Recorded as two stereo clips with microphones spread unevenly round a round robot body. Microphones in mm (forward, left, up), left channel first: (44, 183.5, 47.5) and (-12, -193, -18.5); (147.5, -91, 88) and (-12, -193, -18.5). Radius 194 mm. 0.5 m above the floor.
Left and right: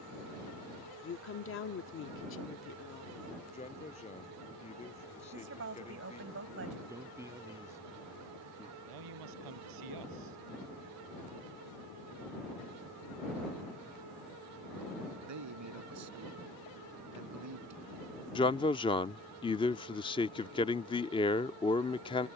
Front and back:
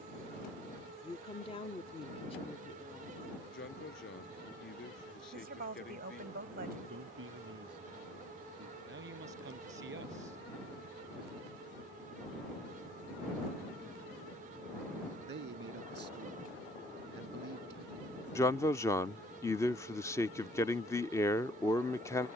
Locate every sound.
1.0 s a woman speaking: 130° left
3.5 s a man speaking: 10° left
5.3 s a woman speaking: 155° right
6.9 s a man speaking: straight behind
8.8 s a man speaking: 135° right
15.3 s a man speaking: 145° right
18.4 s a man speaking: 165° left